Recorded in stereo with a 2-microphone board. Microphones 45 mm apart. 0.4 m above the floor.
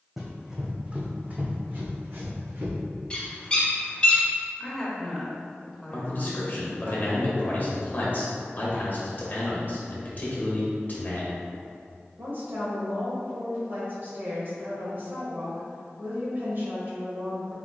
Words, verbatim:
I have not. Powerful description of inanimate bodies and plants, iPassed to animals, and particularly to man. Once down the long, four flights of stairs out on the sidewalk, William Henchard drew a long breath.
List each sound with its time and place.
0.2 s running footsteps: 5° right (ahead or behind), 1.3 m; by 2.8 s 65° right (ahead or behind), 2.0 m
3.1 s a bird: 25° left (ahead or behind), 0.9 m
4.6 s a woman speaking: 5° right (ahead or behind), 1.3 m
5.9 s a man speaking: 45° left (ahead or behind), 1.3 m
12.2 s a woman speaking: 50° right (ahead or behind), 1.8 m